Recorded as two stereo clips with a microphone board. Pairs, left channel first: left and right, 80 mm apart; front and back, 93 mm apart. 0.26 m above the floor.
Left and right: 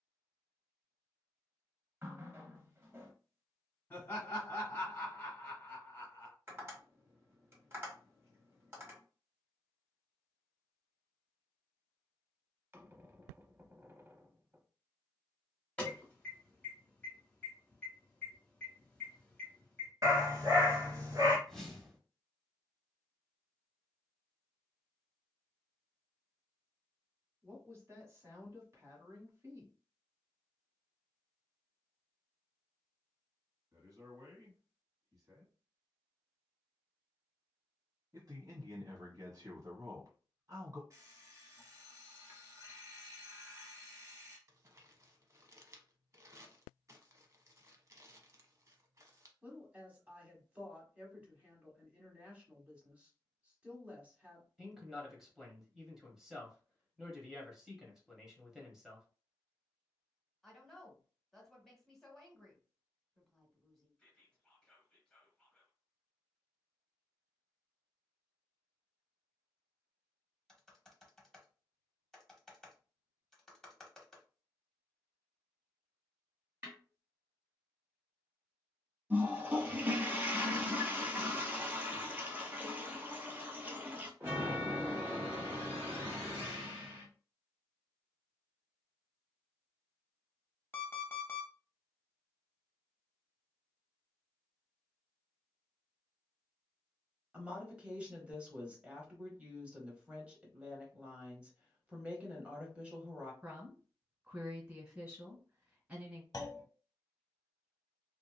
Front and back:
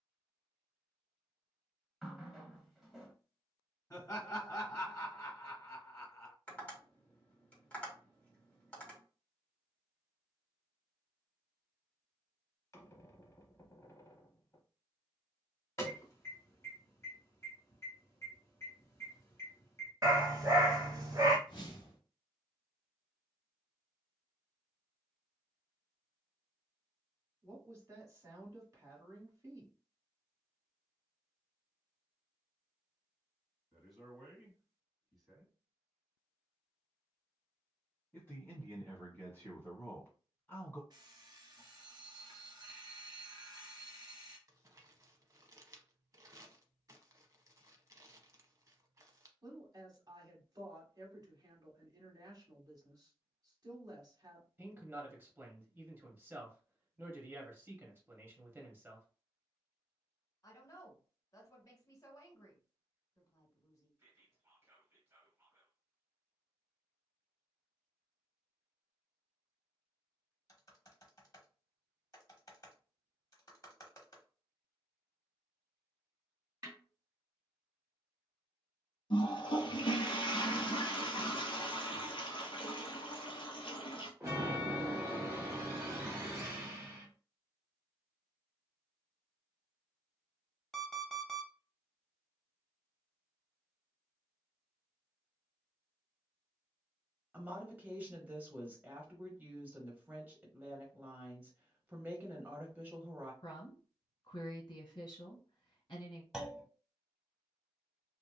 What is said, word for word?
What was that sound of pattering feet? That is our way, he said. If the Indian ever gets here with a rope, I'll go. Little as I had thought ever to handle an international business, still less had. King could not have explained, even to himself, nor did he ever seek an explanation within himself. I don't know. That's what makes me so angry, replied the Woozy. A modification of this was afterward used on the French Atlantic lines for making an artificial horizon. From? Queried the official, and in a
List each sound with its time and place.
2.0 s a running tap: 95° right, 0.8 m
3.9 s laughter: 35° left, 1.3 m
6.5 s tapping: 60° right, 1.7 m
12.7 s a squeak: 40° right, 0.7 m
15.8 s an alarm: 25° left, 1.3 m
20.0 s a dog barking: 130° right, 1.5 m
21.5 s a whoosh: straight ahead, 1.2 m
27.4 s a woman speaking: 130° right, 1.9 m
33.7 s a man speaking: 95° right, 2 m
38.1 s a man speaking: 60° right, 1.5 m
40.9 s an alarm clock: 135° right, 1.5 m
44.5 s crumpling: 135° right, 0.7 m
49.4 s a woman speaking: 155° right, 1.5 m
54.6 s a man speaking: 165° right, 1.1 m
60.4 s a woman speaking: 5° left, 1.3 m
64.0 s whispering: 155° left, 1.0 m
70.5 s typing on a keyboard: 10° left, 1.1 m
76.6 s a snare drum: 145° right, 2 m
79.1 s a toilet flushing: 25° right, 0.8 m
84.2 s a chime: 135° right, 1.9 m
90.7 s an alarm clock: 80° left, 0.8 m
97.3 s a woman speaking: 140° right, 1.2 m
103.4 s a woman speaking: 20° right, 1.8 m
106.3 s a clunk: 100° left, 0.8 m